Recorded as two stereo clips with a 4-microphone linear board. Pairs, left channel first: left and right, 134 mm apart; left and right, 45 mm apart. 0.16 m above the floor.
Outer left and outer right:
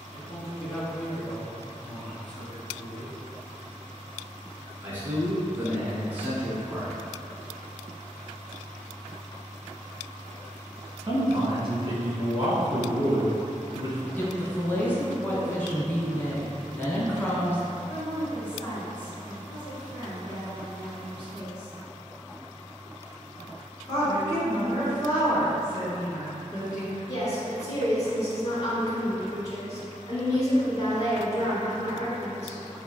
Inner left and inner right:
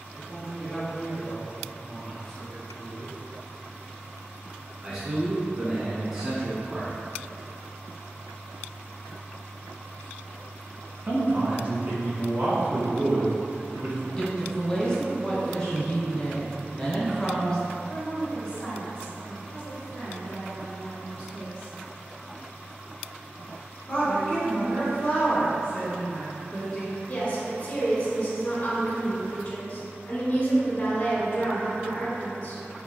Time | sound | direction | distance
0.1 | a man speaking | centre (ahead or behind) | 1.8 m
4.8 | a man speaking | 15° right (ahead or behind) | 1.3 m
11.1 | a man speaking | 35° right (ahead or behind) | 1.2 m
14.2 | a woman speaking | 15° left (ahead or behind) | 1.2 m
17.9 | a woman speaking | 15° left (ahead or behind) | 1.9 m
23.9 | a woman speaking | 25° left (ahead or behind) | 1.7 m
27.1 | a woman speaking | 30° left (ahead or behind) | 1.2 m